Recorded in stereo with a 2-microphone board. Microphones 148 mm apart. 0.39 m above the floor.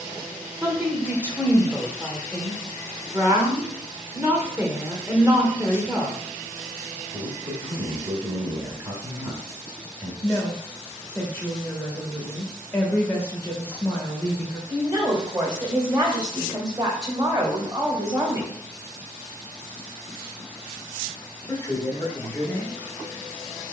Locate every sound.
0.6 s a woman speaking: 15° right (ahead or behind), 1.0 m
7.1 s a man speaking: 35° right (ahead or behind), 1.3 m
10.2 s a woman speaking: 15° left (ahead or behind), 1.1 m
14.7 s a woman speaking: 35° right (ahead or behind), 1.5 m
21.5 s a man speaking: 20° left (ahead or behind), 0.9 m